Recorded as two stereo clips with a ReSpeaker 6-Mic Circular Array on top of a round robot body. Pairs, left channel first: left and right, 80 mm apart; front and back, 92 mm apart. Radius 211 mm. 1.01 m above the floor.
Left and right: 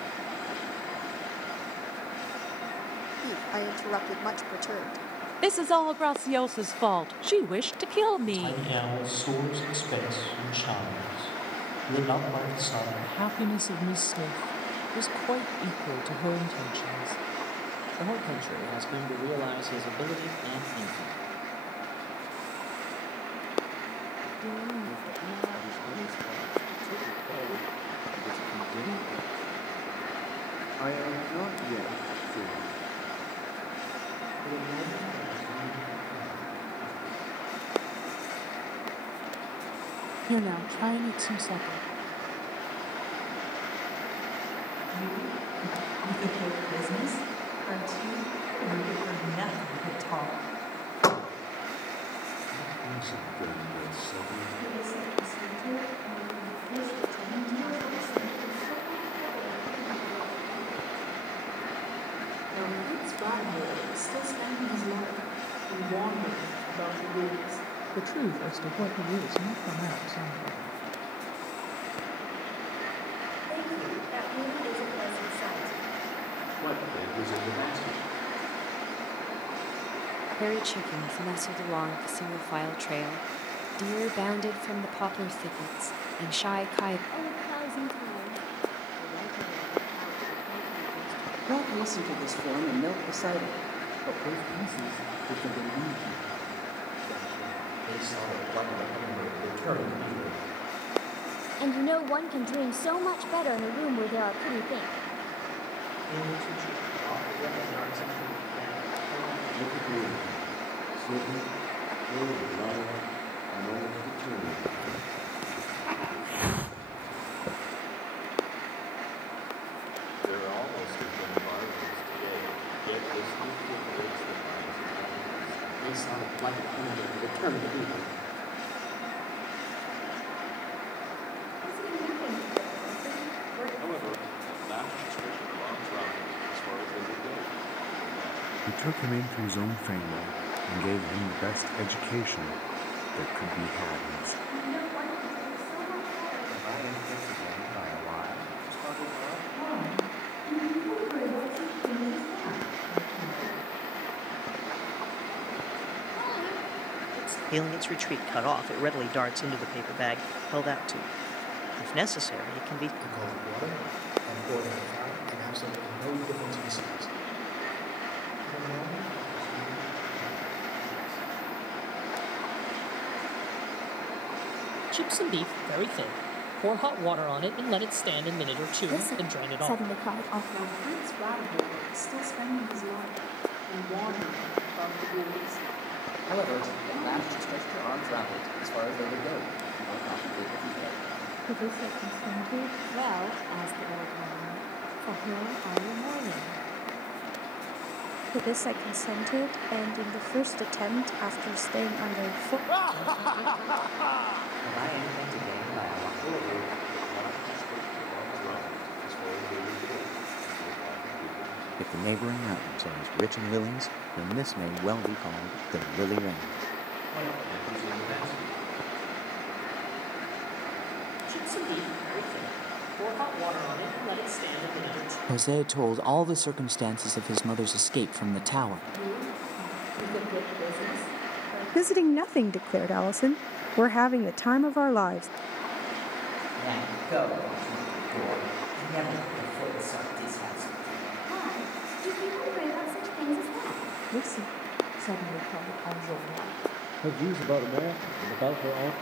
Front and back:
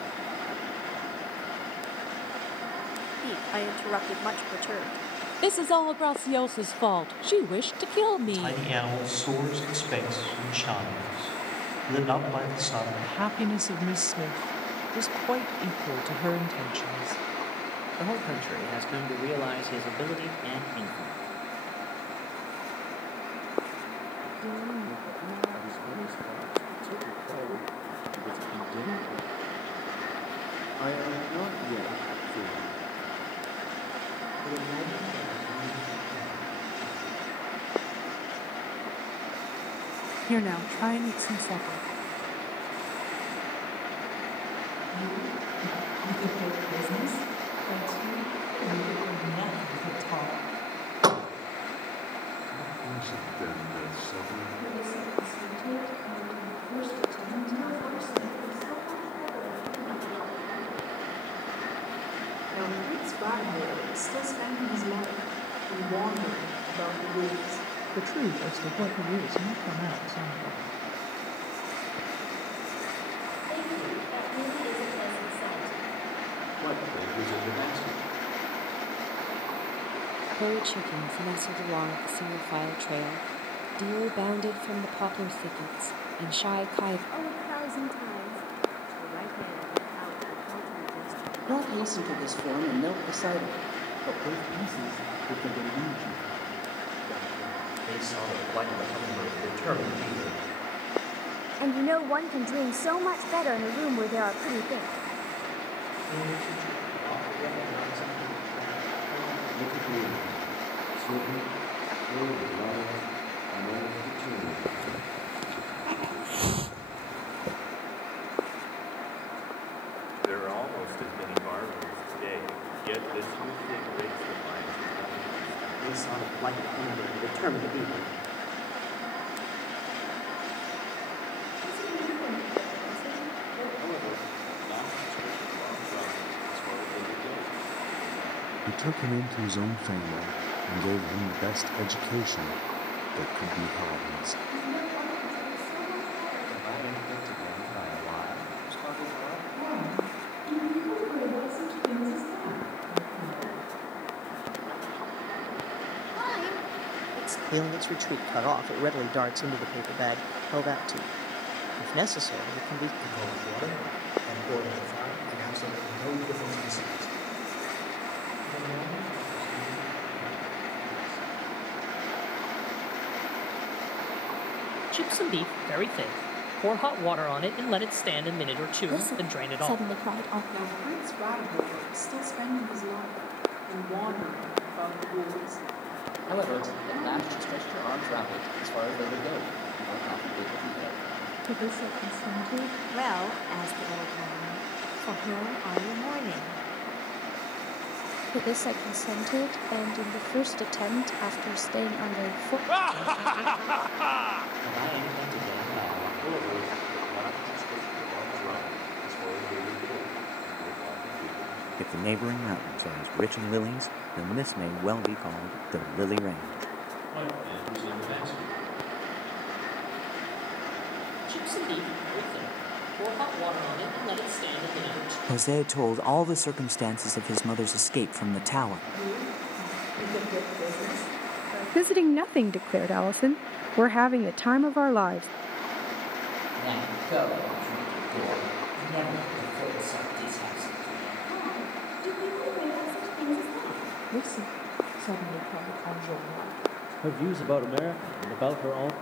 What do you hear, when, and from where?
3.2 s a woman speaking: 65° left, 0.9 m
5.4 s a woman speaking: 10° right, 0.6 m
8.3 s a man speaking: 100° left, 5 m
13.0 s a woman speaking: 100° left, 0.9 m
18.0 s a man speaking: 75° right, 2 m
24.2 s a man speaking: straight behind, 1.4 m
30.8 s a man speaking: 40° left, 2.5 m
34.4 s a man speaking: 95° right, 4 m
40.3 s a woman speaking: 70° right, 1.3 m
44.9 s a woman speaking: 5° left, 7 m
51.0 s a door slam: 135° left, 1.0 m
52.5 s a man speaking: 75° left, 3.5 m
54.6 s a woman speaking: 40° right, 8.5 m
57.3 s a woman speaking: 80° right, 10 m
62.5 s a woman speaking: 125° right, 4.5 m
68.0 s a woman speaking: 130° left, 2 m
73.5 s a woman speaking: 30° right, 7.5 m
76.6 s a man speaking: 45° left, 3.5 m
80.4 s a woman speaking: straight behind, 0.9 m
87.1 s a woman speaking: 60° left, 3 m
91.5 s a woman speaking: 135° right, 2.5 m
94.2 s a man speaking: 80° left, 2.5 m
97.9 s a man speaking: 85° right, 7.5 m
101.6 s a woman speaking: 120° left, 1.1 m
106.1 s a man speaking: straight ahead, 6 m
109.5 s a man speaking: 10° left, 3.5 m
114.7 s a hiss: 160° right, 0.6 m
120.2 s a man speaking: 70° left, 4 m
125.8 s a man speaking: 60° left, 4.5 m
131.6 s a woman speaking: 15° right, 7 m
133.8 s a man speaking: 5° left, 3.5 m
138.7 s a man speaking: 150° left, 0.7 m
144.4 s a woman speaking: 170° right, 8 m
146.5 s a man speaking: 40° right, 3 m
149.6 s a woman speaking: 165° left, 8.5 m
156.2 s a woman speaking: 90° left, 3 m
157.5 s a man speaking: 170° left, 0.7 m
163.0 s a man speaking: 60° right, 4 m
168.5 s a man speaking: 175° right, 8 m
174.9 s a man speaking: 75° right, 0.8 m
178.9 s a woman speaking: 155° left, 1.5 m
180.5 s a woman speaking: 135° right, 3.5 m
186.3 s a man speaking: 45° left, 3.5 m
191.5 s a woman speaking: 165° right, 1.9 m
192.9 s a woman speaking: 95° right, 1.6 m
198.3 s a woman speaking: 40° right, 0.8 m
202.7 s laughter: 90° left, 0.7 m
204.6 s a man speaking: 145° right, 3 m
206.2 s a man speaking: 125° left, 4 m
211.8 s a man speaking: 125° right, 0.6 m
217.1 s a man speaking: 150° right, 7.5 m
221.3 s a man speaking: 150° right, 4.5 m
225.3 s a man speaking: 60° right, 0.5 m
228.9 s a woman speaking: 125° right, 4.5 m
231.8 s a woman speaking: 120° left, 0.5 m
236.6 s a man speaking: 150° right, 9 m
241.3 s a woman speaking: straight ahead, 9 m
244.1 s a woman speaking: 30° left, 1.9 m
247.0 s a man speaking: 90° right, 1.2 m